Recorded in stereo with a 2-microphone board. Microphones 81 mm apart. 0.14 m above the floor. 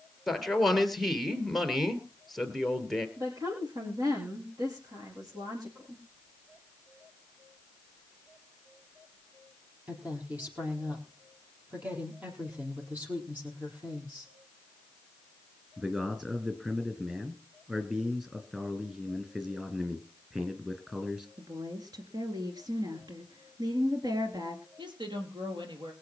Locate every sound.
0.3 s a man speaking: centre (ahead or behind), 2.5 m
3.2 s a woman speaking: 50° right (ahead or behind), 6.5 m
9.9 s a woman speaking: 20° right (ahead or behind), 4 m
15.8 s a man speaking: 10° right (ahead or behind), 3 m
21.4 s a woman speaking: 55° right (ahead or behind), 2.5 m
24.8 s a woman speaking: 70° right (ahead or behind), 3.5 m